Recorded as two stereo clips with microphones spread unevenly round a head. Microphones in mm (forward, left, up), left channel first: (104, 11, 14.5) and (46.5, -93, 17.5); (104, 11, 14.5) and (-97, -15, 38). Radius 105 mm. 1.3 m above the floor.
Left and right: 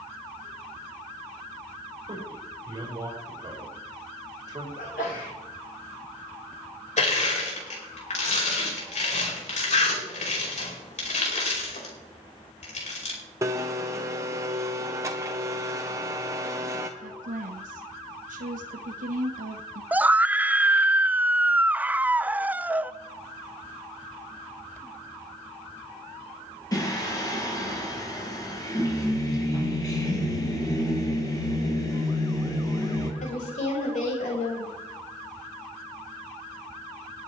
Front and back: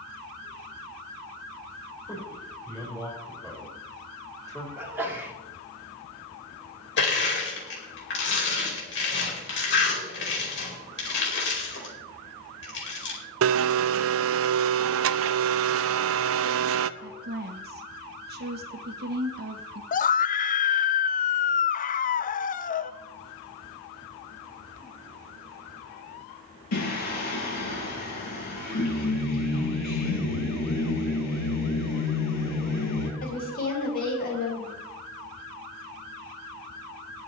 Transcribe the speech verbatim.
Io nuovo trombetta. Shows the beginning of as we scan the vague unknown.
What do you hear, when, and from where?
2.1 s a man speaking: 70° right, 5 m
4.8 s a sneeze: 105° left, 2.5 m
7.0 s crushing: 45° left, 4.5 m
13.4 s a blender: 165° left, 0.5 m
17.0 s a woman speaking: 130° right, 1.0 m
19.9 s a scream: 40° right, 0.6 m
26.7 s singing: 5° left, 6.5 m
33.2 s a woman speaking: 55° left, 5.5 m